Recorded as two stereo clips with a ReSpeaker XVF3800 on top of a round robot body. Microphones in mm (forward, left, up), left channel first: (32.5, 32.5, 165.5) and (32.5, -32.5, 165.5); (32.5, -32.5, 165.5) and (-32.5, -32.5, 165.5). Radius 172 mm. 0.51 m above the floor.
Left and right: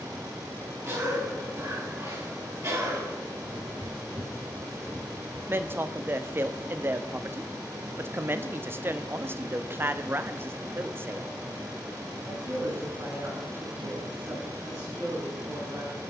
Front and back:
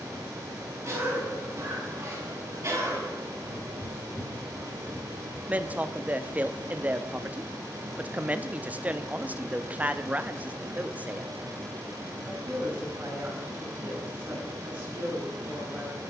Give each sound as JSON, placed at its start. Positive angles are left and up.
{"t": 0.8, "sound": "a cough", "azimuth_deg": -135, "distance_m": 8.0}
{"t": 3.4, "sound": "footsteps", "azimuth_deg": -55, "distance_m": 6.0}
{"t": 5.5, "sound": "a man speaking", "azimuth_deg": -125, "distance_m": 1.0}
{"t": 12.2, "sound": "a woman speaking", "azimuth_deg": -120, "distance_m": 8.5}